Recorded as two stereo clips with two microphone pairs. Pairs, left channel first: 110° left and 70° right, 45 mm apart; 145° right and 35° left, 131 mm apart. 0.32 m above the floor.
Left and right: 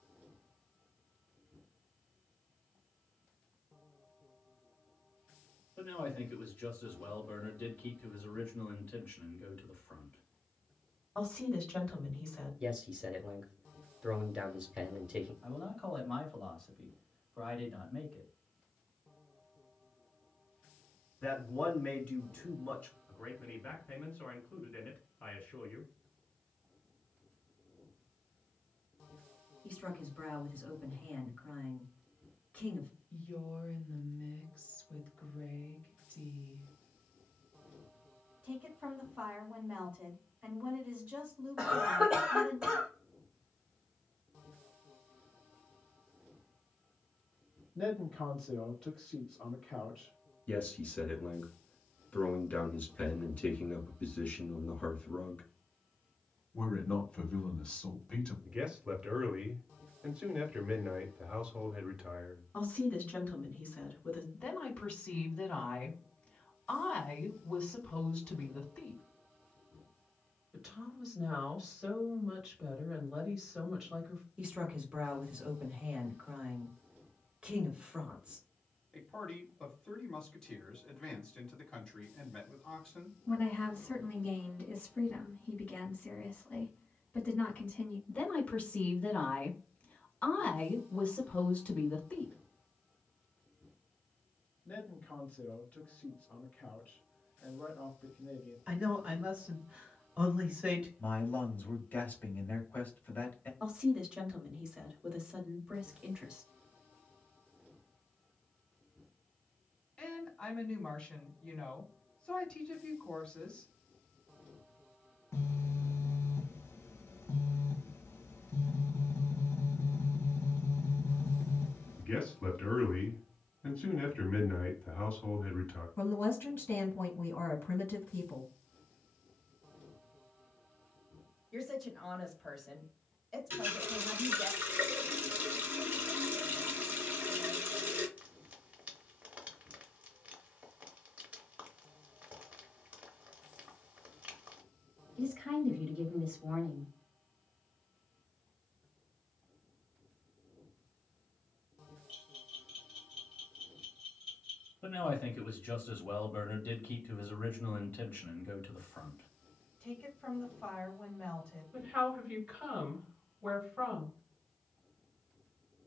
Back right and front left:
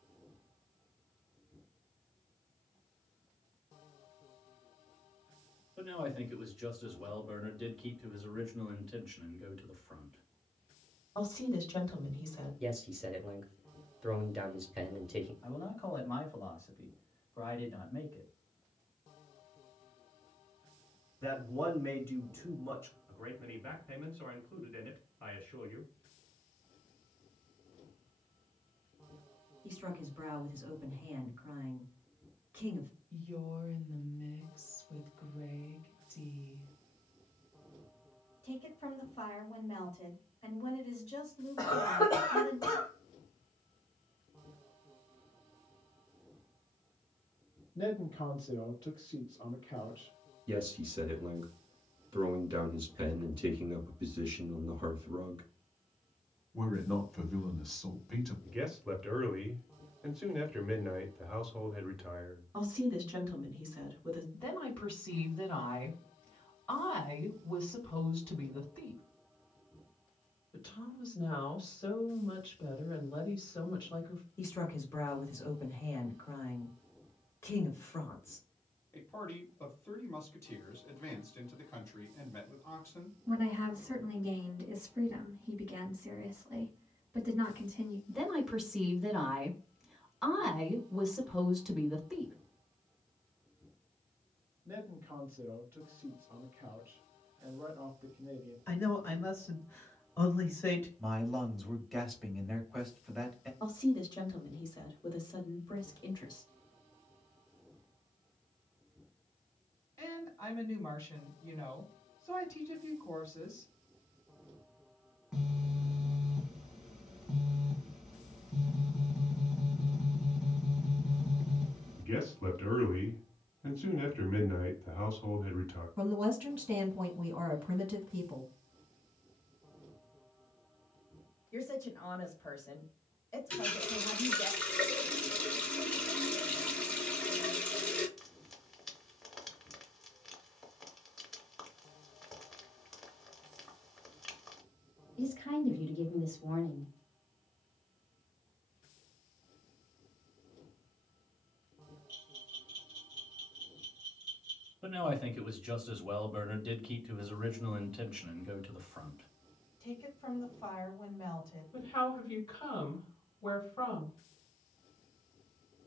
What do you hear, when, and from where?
5.8 s a man speaking: 130° left, 1.7 m
11.2 s a woman speaking: 170° left, 1.7 m
12.6 s a man speaking: 45° right, 0.9 m
15.4 s a man speaking: 175° right, 1.3 m
21.2 s a man speaking: 155° left, 2.0 m
23.1 s a man speaking: 145° left, 1.9 m
29.6 s a woman speaking: 95° left, 1.7 m
33.1 s a woman speaking: 150° left, 1.7 m
38.4 s a woman speaking: 115° right, 1.3 m
41.6 s a cough: 130° right, 1.7 m
47.8 s a man speaking: straight behind, 1.2 m
50.5 s a man speaking: 85° left, 1.2 m
56.5 s a man speaking: 130° left, 0.8 m
58.5 s a man speaking: 45° right, 0.9 m
62.5 s a woman speaking: 100° left, 1.5 m
64.3 s a woman speaking: 145° left, 1.8 m
70.5 s a woman speaking: 145° right, 1.6 m
74.4 s a woman speaking: 100° right, 0.9 m
78.9 s a man speaking: 175° left, 1.5 m
83.3 s a woman speaking: 90° left, 1.4 m
88.1 s a woman speaking: 120° left, 1.1 m
94.7 s a man speaking: 95° left, 1.6 m
98.7 s a man speaking: 90° right, 1.2 m
101.0 s a man speaking: 125° left, 1.2 m
103.6 s a woman speaking: 125° right, 1.2 m
110.0 s a woman speaking: 165° left, 1.6 m
115.3 s a phone buzzing: 120° left, 0.9 m
122.0 s a man speaking: 160° left, 1.9 m
126.0 s a woman speaking: 110° left, 1.6 m
131.5 s a woman speaking: 155° right, 0.9 m
133.5 s a running tap: 70° right, 0.7 m
138.2 s frying: 55° right, 0.7 m
145.2 s a woman speaking: 125° right, 1.1 m
152.1 s a bell: 155° right, 1.7 m
154.8 s a man speaking: 120° left, 1.5 m
159.8 s a woman speaking: 175° left, 1.7 m
161.7 s a woman speaking: 110° right, 1.8 m